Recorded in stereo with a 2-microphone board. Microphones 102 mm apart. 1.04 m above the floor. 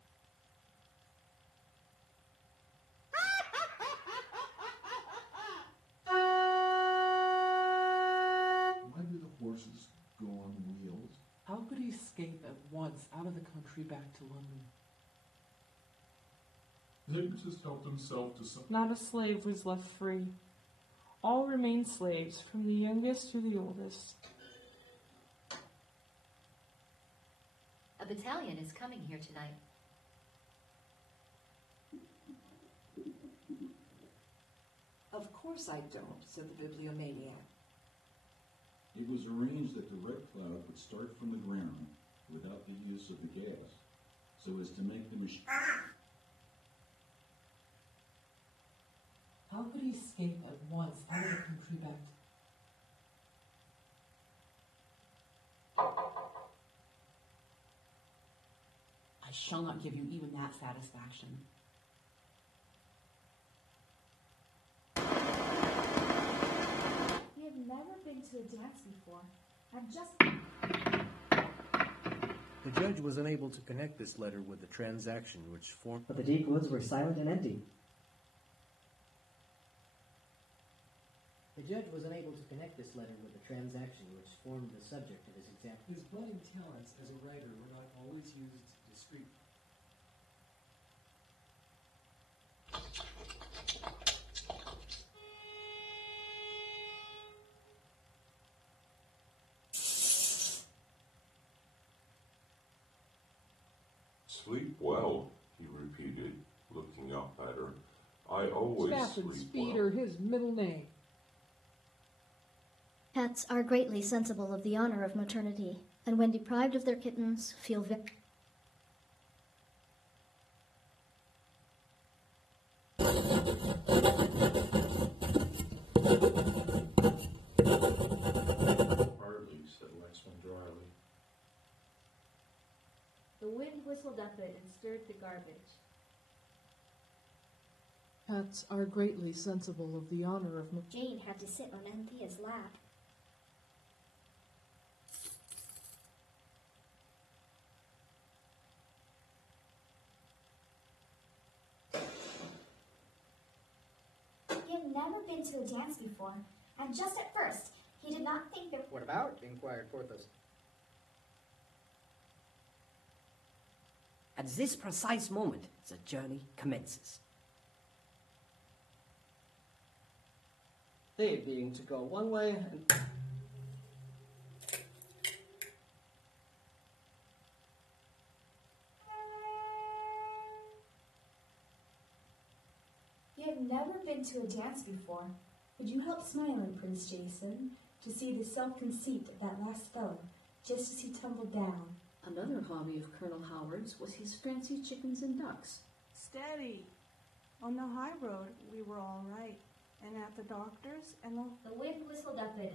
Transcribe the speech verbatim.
Why do the horses go on wheels? How could he escape at once out of the country back to London? The hypnotist helped himself to some... Not a slave was left free. All remained slaves, from the youngest to the oldest. A battalion is coming here tonight. Of course I don't, said the bibliomaniac. It was arranged that the Red Cloud would start from the ground without the use of the gas, so as to make the machine... How could he escape at once out of the country back to... I shall not give you even that satisfaction. We have never been to a dance before. I've just... The judge was unable to connect this letter with the transaction which formed... But the deep woods were silent and empty. The judge was unable to connect this letter with the transaction which formed the subject of his example. His budding talents as a writer were not always used discreetly. Sleep well, he repeated, looking up at her. I always Stafford sleep Speeder, well. His middle name. Cats are greatly sensible of the honor of maternity, and when deprived of their kittens, feel very... Hardly, said Lexman dryly. The wind whistled up it and stirred the garbage. Cats are greatly sensible of the honor of maternity. Jane had to sit on Anthea's lap. He had never been to a dance before, and just at first, he did not think that... What about? Inquired Porthos. At this precise moment, the journey commences. They being to go one way and... You have never been to a dance before. Could you help smiling, Prince Jason, to see the self-conceit of that last fellow, just as he tumbled down? Another hobby of Colonel Howard's was his fancy chickens and ducks. Steady. On the high road, we were all right. And at the doctor's, and the... The wind whistled up it.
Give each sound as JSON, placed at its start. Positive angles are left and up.
{"t": 3.1, "sound": "laughter", "side_deg": -25, "distance_m": 0.7}
{"t": 6.1, "sound": "a flute", "side_deg": 45, "distance_m": 3.0}
{"t": 8.8, "sound": "a man speaking", "side_deg": 75, "distance_m": 7.5}
{"t": 11.5, "sound": "a woman speaking", "side_deg": 10, "distance_m": 1.3}
{"t": 17.1, "sound": "a man speaking", "side_deg": 65, "distance_m": 4.5}
{"t": 18.7, "sound": "a woman speaking", "side_deg": 50, "distance_m": 1.2}
{"t": 24.2, "sound": "a clunk", "side_deg": 85, "distance_m": 6.0}
{"t": 28.0, "sound": "a woman speaking", "side_deg": 15, "distance_m": 2.5}
{"t": 31.9, "sound": "boiling", "side_deg": 75, "distance_m": 7.5}
{"t": 35.1, "sound": "a woman speaking", "side_deg": 65, "distance_m": 2.5}
{"t": 38.9, "sound": "a man speaking", "side_deg": 80, "distance_m": 8.0}
{"t": 45.5, "sound": "a bird", "side_deg": -10, "distance_m": 0.9}
{"t": 49.5, "sound": "a woman speaking", "side_deg": 75, "distance_m": 6.0}
{"t": 51.1, "sound": "a bird", "side_deg": 60, "distance_m": 3.5}
{"t": 55.8, "sound": "tapping", "side_deg": 65, "distance_m": 4.0}
{"t": 59.2, "sound": "a woman speaking", "side_deg": 65, "distance_m": 1.5}
{"t": 65.0, "sound": "a pop", "side_deg": 30, "distance_m": 1.4}
{"t": 67.4, "sound": "a woman speaking", "side_deg": 75, "distance_m": 1.7}
{"t": 70.2, "sound": "typing on a keyboard", "side_deg": 20, "distance_m": 1.6}
{"t": 72.6, "sound": "a man speaking", "side_deg": -25, "distance_m": 0.5}
{"t": 76.1, "sound": "a man speaking", "side_deg": 70, "distance_m": 1.4}
{"t": 81.6, "sound": "a man speaking", "side_deg": 50, "distance_m": 1.5}
{"t": 85.9, "sound": "a man speaking", "side_deg": 80, "distance_m": 8.0}
{"t": 92.7, "sound": "chewing", "side_deg": -10, "distance_m": 1.3}
{"t": 95.1, "sound": "a violin", "side_deg": 70, "distance_m": 3.0}
{"t": 99.7, "sound": "a rattle", "side_deg": 85, "distance_m": 7.0}
{"t": 104.3, "sound": "a man speaking", "side_deg": 65, "distance_m": 3.0}
{"t": 108.8, "sound": "a woman speaking", "side_deg": 60, "distance_m": 0.6}
{"t": 113.2, "sound": "a woman speaking", "side_deg": 5, "distance_m": 0.8}
{"t": 118.1, "sound": "a finger snap", "side_deg": -5, "distance_m": 1.0}
{"t": 123.0, "sound": "writing", "side_deg": -60, "distance_m": 0.7}
{"t": 129.2, "sound": "a man speaking", "side_deg": 70, "distance_m": 4.0}
{"t": 133.4, "sound": "a woman speaking", "side_deg": 45, "distance_m": 1.8}
{"t": 138.3, "sound": "a woman speaking", "side_deg": 40, "distance_m": 0.7}
{"t": 140.9, "sound": "a woman speaking", "side_deg": 70, "distance_m": 1.7}
{"t": 145.1, "sound": "a dropped coin", "side_deg": -5, "distance_m": 2.5}
{"t": 151.9, "sound": "a gunshot", "side_deg": 60, "distance_m": 3.0}
{"t": 154.7, "sound": "a woman speaking", "side_deg": 75, "distance_m": 5.0}
{"t": 158.9, "sound": "a man speaking", "side_deg": -20, "distance_m": 1.3}
{"t": 164.4, "sound": "a man speaking", "side_deg": -5, "distance_m": 0.8}
{"t": 171.2, "sound": "a man speaking", "side_deg": 50, "distance_m": 1.8}
{"t": 172.9, "sound": "a crack", "side_deg": 55, "distance_m": 1.0}
{"t": 179.0, "sound": "a flute", "side_deg": 85, "distance_m": 3.0}
{"t": 183.4, "sound": "a woman speaking", "side_deg": 80, "distance_m": 5.0}
{"t": 185.8, "sound": "a woman speaking", "side_deg": 85, "distance_m": 6.0}
{"t": 192.2, "sound": "a woman speaking", "side_deg": 50, "distance_m": 1.9}
{"t": 196.2, "sound": "a woman speaking", "side_deg": 25, "distance_m": 1.3}
{"t": 201.6, "sound": "a woman speaking", "side_deg": 75, "distance_m": 5.5}